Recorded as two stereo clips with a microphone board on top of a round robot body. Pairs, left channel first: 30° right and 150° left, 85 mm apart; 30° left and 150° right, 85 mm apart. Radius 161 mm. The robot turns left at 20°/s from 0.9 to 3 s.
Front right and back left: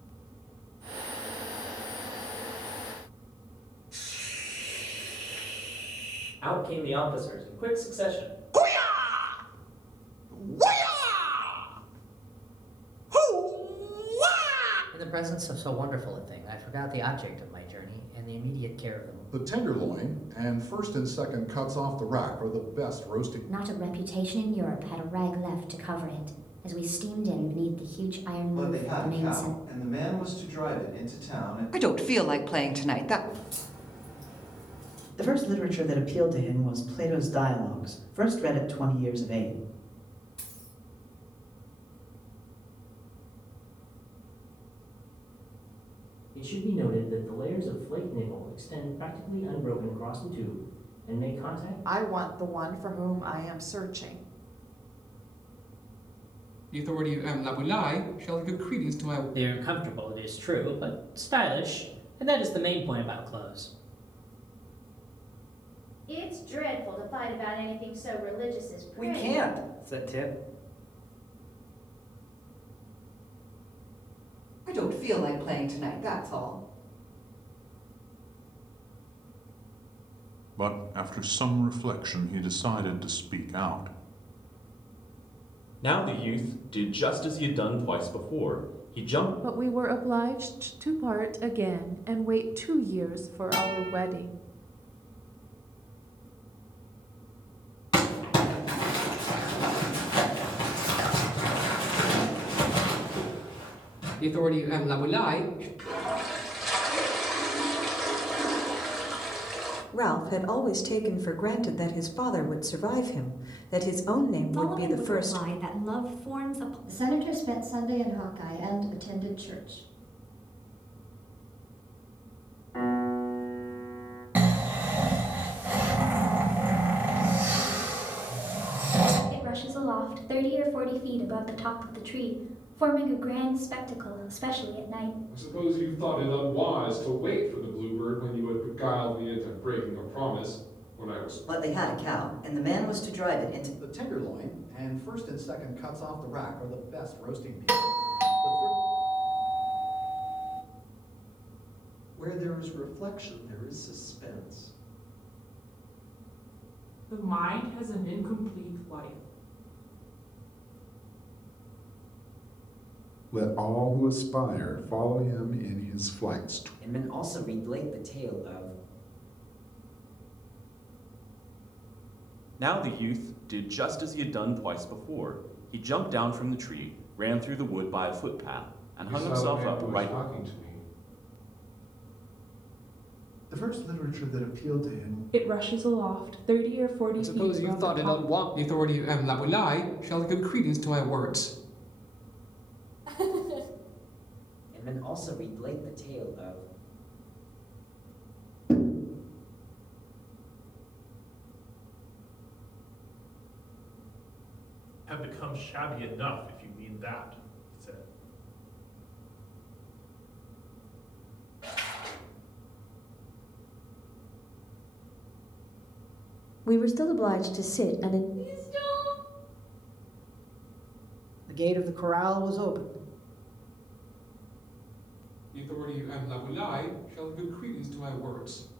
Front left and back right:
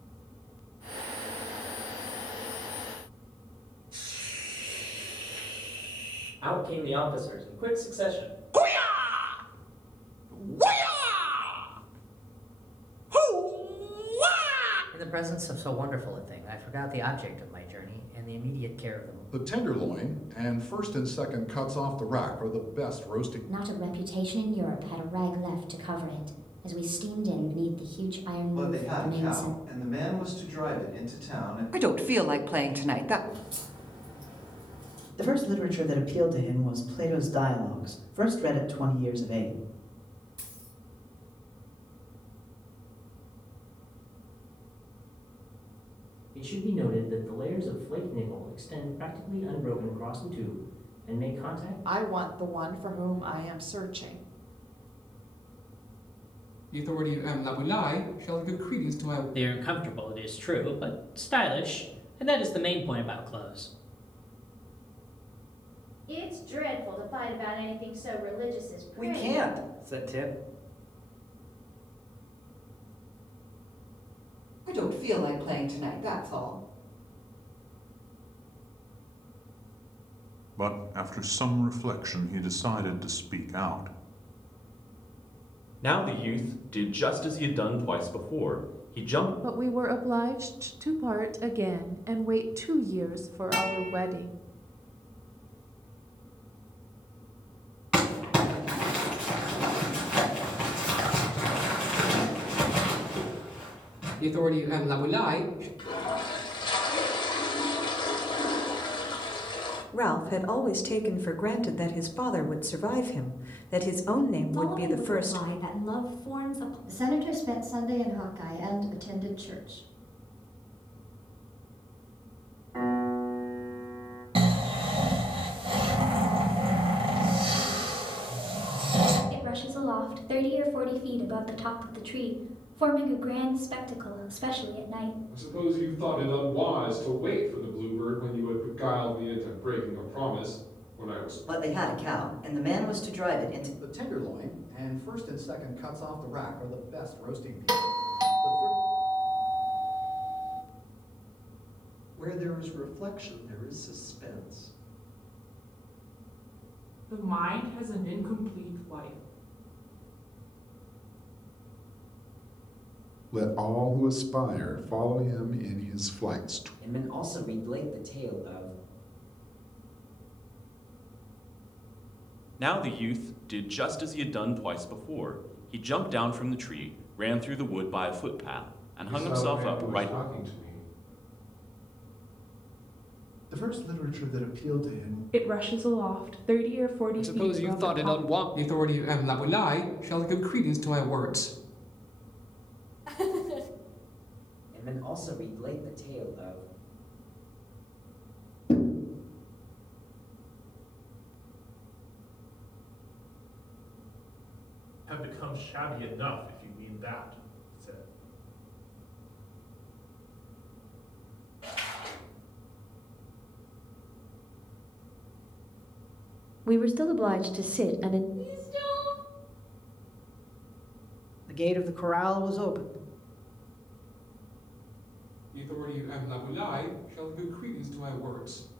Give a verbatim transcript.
Out came the officers in quick succession. Hoo-yah! Hoo-yah! Hoo-wah! In the presence of so wonderful a thing, I forgot the object of my journey and the immediate care of them. The tenderloin and first and second cuts off the rack are the best roasting. Not a reputation in Europe had a rag left to cover it, as we steamed in beneath the huge iron roof. But they had a cow, and the man was to drive it into town. And I don't feel like playing tonight. That. The first literature that appealed to him was Plato's Dialogues, first read at twenty years of age. It should be noted that the layers of flake nickel extend practically unbroken across the tube and make contact. I want the one for whom I am searching. The authority of M. Laboulaye shall give credence to my... They are uncomfortable, it is true, but stylish, and that is the main point about clothes. It's dreadful to fight about anything so religious as prayer. We can't, said Tip. I don't feel like playing tonight, that's all. But after some reflection, he decided to speak out. Now the youth did just as he had done twice before. He jumped. But we were obliged to part again and wait two years for our wedding. The authority of M. Laboulaye. Ralph had always taken for granted that his father would survive him, that his own name would be the first. That love forms a... The senator spent Sunday in Hawkeye and attended church. It rushes aloft, thirty or forty feet above the top of the tree, forming a grand spectacle, especially at night. I suppose you thought it unwise to wait for the bluebird when you had beguiled me into breaking a promise when I was... But they had a cow, and the man was to drive it into... The tenderloin and first and second cuts off the rack are the best roasting meat. Where there is reflection, there is suspense. The mind has an incomplete life. Let all who aspire follow him in his flights. And then also relate the tale of... Now the youth did just as he had done twice before. He jumped down from the tree, ran through the wood by a footpath, and hung himself up right... Talking to me. The first literature that appealed to him... It rushes aloft, thirty or forty feet. I suppose you thought it unwalked. The authority of M. Laboulaye shall give credence to my words. And then also relate the tale of... Have become shabby enough, if you mean that, he said. We were still obliged to sit and in... The gate of the corral was open. The authority of M. Laboulaye shall give credence to my words.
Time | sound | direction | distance
3.9 | a hiss | 120° right | 1.2 m
6.4 | a man speaking | 110° right | 1.1 m
8.5 | a shout | 165° left | 0.7 m
14.9 | a man speaking | 160° left | 0.8 m
19.3 | a man speaking | 110° left | 1.0 m
23.5 | a woman speaking | 140° right | 1.0 m
28.5 | a man speaking | 80° right | 2 m
31.7 | a woman speaking | 100° right | 0.7 m
33.3 | a crack | 115° right | 1.4 m
35.2 | a man speaking | 125° right | 1.7 m
40.4 | a dropped coin | 110° right | 2 m
46.4 | a man speaking | 65° right | 1.9 m
51.9 | a woman speaking | 155° right | 0.7 m
56.7 | a man speaking | 65° left | 1.3 m
59.3 | a man speaking | 110° left | 0.6 m
66.1 | a woman speaking | 95° right | 1.3 m
69.0 | a man speaking | 90° right | 1.3 m
74.7 | a woman speaking | 140° right | 1.7 m
80.6 | a man speaking | 165° left | 0.5 m
85.8 | a man speaking | 40° right | 0.6 m
89.4 | a woman speaking | 175° right | 0.5 m
93.5 | a guitar | 60° right | 1.2 m
97.9 | crumpling | 70° right | 1.9 m
104.2 | a man speaking | 100° right | 1.4 m
105.8 | a toilet flushing | 65° left | 0.7 m
109.9 | a woman speaking | 25° right | 0.7 m
114.5 | a woman speaking | 65° left | 1.2 m
116.9 | a woman speaking | 160° left | 1.9 m
122.7 | a piano | 100° right | 2.5 m
124.3 | snoring | 140° right | 0.8 m
129.3 | a woman speaking | 155° right | 1.4 m
135.3 | a man speaking | 90° right | 2 m
141.5 | a man speaking | 80° right | 2 m
143.8 | a man speaking | 115° right | 2 m
147.7 | a doorbell | 150° right | 0.8 m
152.2 | a man speaking | 80° right | 2.5 m
157.1 | a woman speaking | 90° right | 1.8 m
163.3 | a man speaking | 70° right | 0.9 m
166.8 | a man speaking | 125° right | 1.5 m
172.6 | a man speaking | 120° left | 0.7 m
179.1 | a man speaking | 100° right | 2.5 m
183.5 | a man speaking | 155° right | 1.4 m
185.3 | a woman speaking | 140° left | 0.6 m
187.2 | a man speaking | 55° right | 0.6 m
188.6 | a man speaking | 5° right | 0.8 m
193.1 | laughter | 125° left | 0.7 m
194.7 | a man speaking | 110° right | 2.5 m
198.7 | a thud | 50° left | 0.7 m
205.1 | a man speaking | 120° right | 2 m
211.6 | a splash | 165° right | 0.8 m
216.7 | a woman speaking | 75° right | 0.6 m
218.3 | crying | 125° right | 2.5 m
221.5 | a man speaking | 115° left | 0.5 m
225.5 | a man speaking | 110° right | 2.0 m